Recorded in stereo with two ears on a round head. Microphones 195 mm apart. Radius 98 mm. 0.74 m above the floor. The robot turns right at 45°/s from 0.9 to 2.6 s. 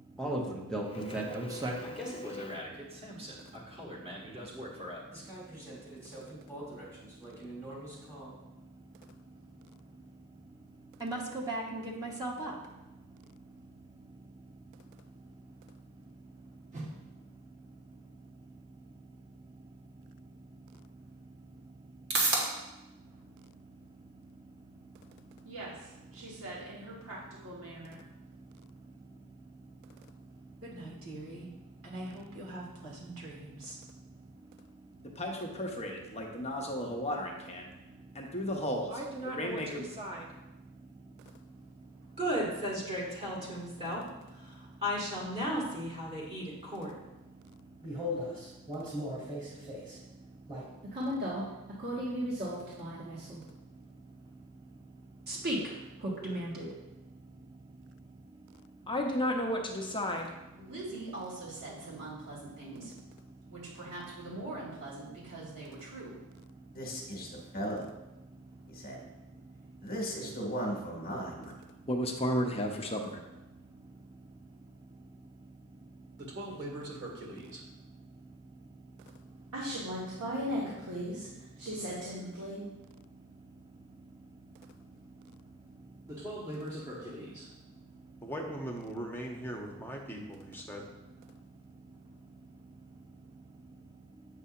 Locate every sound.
0.2 s a man speaking: 175° left, 1.0 m; by 1.7 s 150° right, 1.0 m
1.8 s a man speaking: 170° left, 1.8 m; by 5.0 s 155° right, 1.8 m
5.1 s a man speaking: 15° right (ahead or behind), 2.5 m
11.0 s a woman speaking: 15° right (ahead or behind), 0.9 m
16.7 s a whoosh: 30° right (ahead or behind), 1.2 m
22.1 s a pop: 50° right (ahead or behind), 1.5 m
25.4 s a woman speaking: 60° right (ahead or behind), 1.5 m
30.6 s a woman speaking: 65° right (ahead or behind), 2.5 m
35.0 s a man speaking: 30° left (ahead or behind), 0.9 m
38.9 s a woman speaking: 25° right (ahead or behind), 1.3 m
42.2 s a woman speaking: 25° right (ahead or behind), 2 m
47.8 s a man speaking: 20° right (ahead or behind), 3 m
50.8 s a woman speaking: 50° right (ahead or behind), 1.7 m
55.3 s a woman speaking: 45° right (ahead or behind), 1.5 m
58.9 s a woman speaking: 20° left (ahead or behind), 0.7 m
60.6 s a woman speaking: 75° right (ahead or behind), 3.5 m
66.8 s a man speaking: 40° left (ahead or behind), 1.3 m
71.9 s a man speaking: 25° left (ahead or behind), 0.7 m
76.2 s a man speaking: 50° right (ahead or behind), 1.9 m
79.5 s a woman speaking: 70° right (ahead or behind), 1.6 m
86.1 s a man speaking: 15° right (ahead or behind), 1.3 m
88.2 s a man speaking: 10° left (ahead or behind), 0.9 m